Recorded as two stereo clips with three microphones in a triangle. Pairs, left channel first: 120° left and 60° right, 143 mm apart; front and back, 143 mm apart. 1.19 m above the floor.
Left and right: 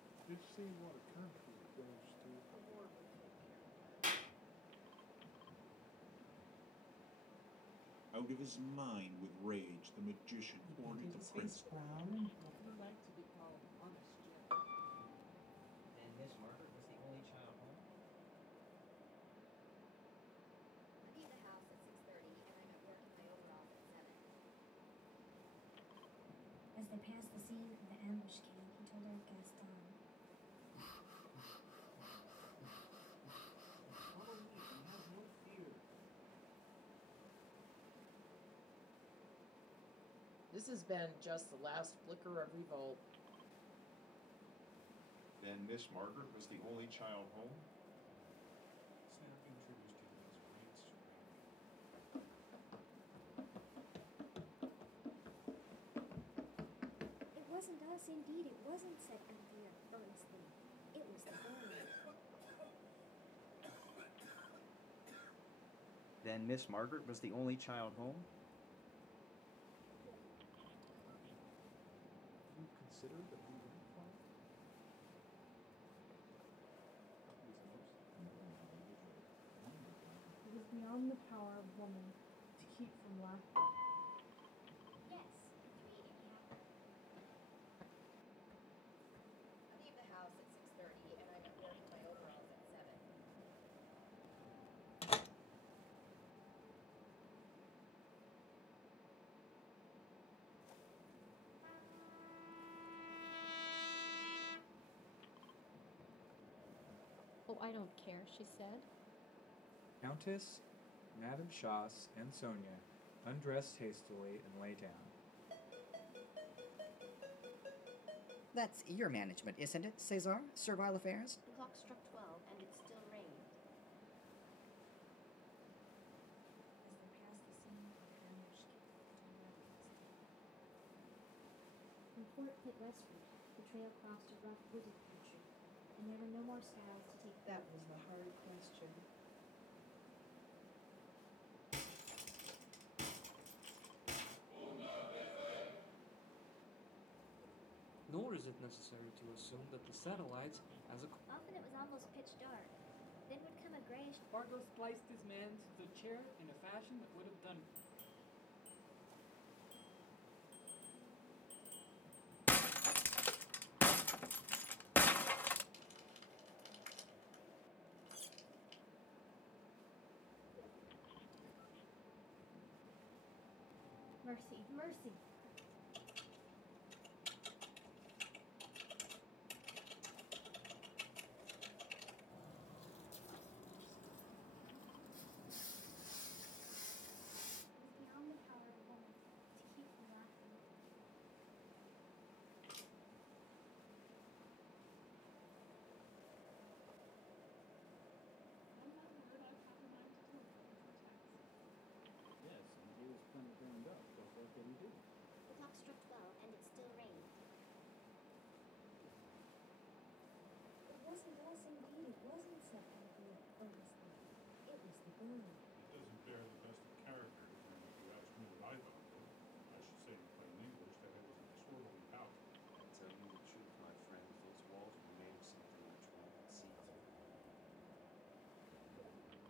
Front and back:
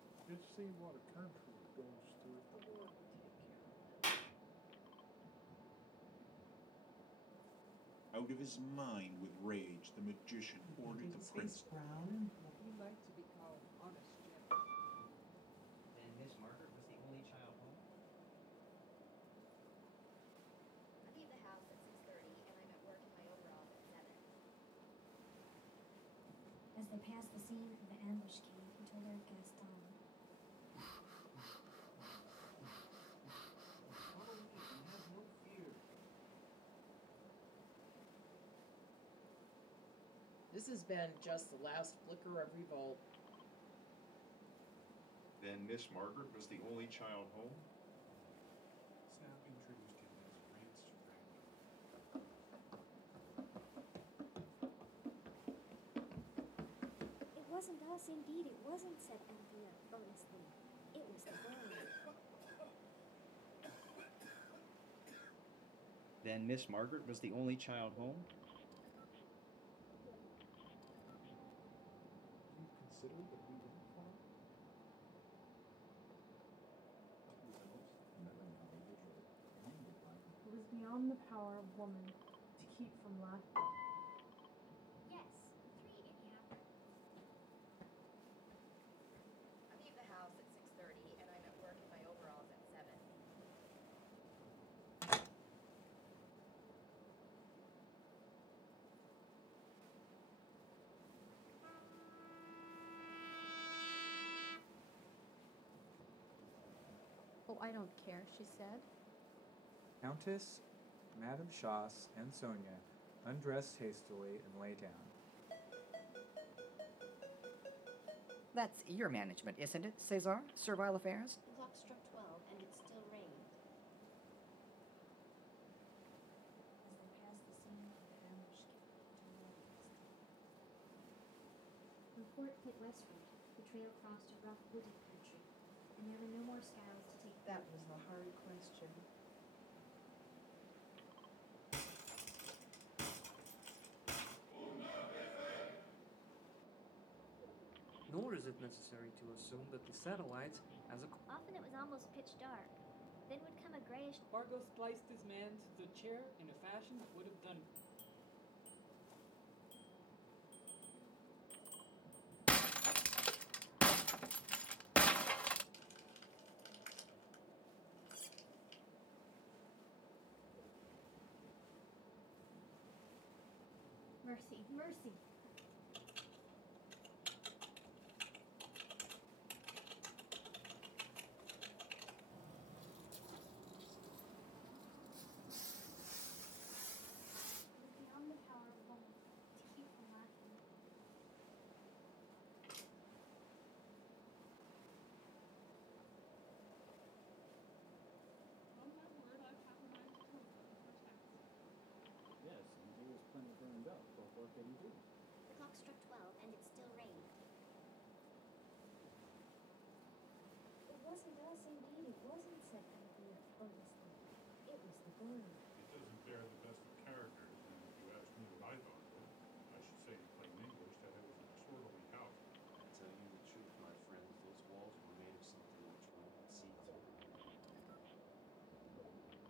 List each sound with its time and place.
0.3 s a man speaking: 105° left, 1.7 m
2.5 s a woman speaking: 20° left, 3 m
4.0 s a clap: 35° right, 2.5 m
8.1 s a man speaking: 25° right, 1.5 m
10.7 s a woman speaking: 20° right, 6 m
12.6 s a woman speaking: 80° left, 1.6 m
14.5 s a piano: 20° right, 0.8 m
15.9 s a man speaking: 15° right, 4 m
21.0 s a woman speaking: 35° right, 3.5 m
26.8 s a woman speaking: 35° right, 5 m
30.7 s breathing: 95° left, 3.5 m
34.1 s a man speaking: 20° right, 7.5 m
40.5 s a woman speaking: straight ahead, 1.4 m
45.4 s a man speaking: 5° right, 3 m
49.1 s a man speaking: 20° right, 8 m
51.9 s running footsteps: 120° left, 2.5 m; by 57.2 s 5° right, 1.2 m
57.4 s a woman speaking: 45° right, 1.3 m
61.2 s a cough: 15° right, 4 m
66.2 s a man speaking: 170° right, 0.6 m
72.5 s a man speaking: 30° left, 1.1 m
77.3 s a man speaking: 20° right, 7.5 m
80.5 s a woman speaking: 105° left, 1.5 m
83.5 s a piano: 25° right, 3.5 m
85.1 s a woman speaking: 5° right, 5 m
86.5 s footsteps: 65° left, 1.7 m; by 89.5 s 5° left, 4 m
89.7 s a woman speaking: 95° left, 3 m
95.0 s a door slam: 70° left, 0.9 m
101.6 s a trumpet: 5° right, 5 m
107.5 s a woman speaking: 70° left, 0.7 m
110.0 s a man speaking: 110° left, 1.0 m
115.5 s a ringtone: 35° right, 4 m
118.5 s a man speaking: 100° left, 0.7 m
121.5 s a woman speaking: 40° left, 2.5 m
126.8 s a woman speaking: 40° right, 3.5 m
132.2 s a woman speaking: 20° right, 1.9 m
137.4 s a woman speaking: 25° right, 6 m
141.7 s breaking glass: 30° right, 3.5 m
144.5 s a shout: 10° right, 6.5 m
148.1 s a man speaking: 75° left, 1.2 m
151.3 s a woman speaking: 95° left, 1.3 m
154.3 s a man speaking: 140° left, 1.8 m
157.8 s a bell: 30° right, 5.5 m
162.5 s breaking glass: 65° left, 0.6 m
165.7 s crumpling: 30° right, 3.5 m
168.1 s cutlery clinking: 15° right, 0.7 m
174.2 s a woman speaking: 5° left, 1.8 m
175.6 s typing on a keyboard: 100° left, 3.5 m
182.3 s footsteps: 160° left, 2.5 m; by 187.6 s 100° left, 3.5 m
187.7 s a woman speaking: 35° right, 5 m
192.6 s crushing: 20° right, 6 m
198.7 s a woman speaking: 40° right, 7.5 m
202.4 s a man speaking: 125° left, 1.2 m
205.5 s a woman speaking: 90° left, 3 m
210.9 s a woman speaking: 45° right, 6 m
215.8 s a man speaking: 20° right, 5.5 m
222.8 s a man speaking: 130° left, 3 m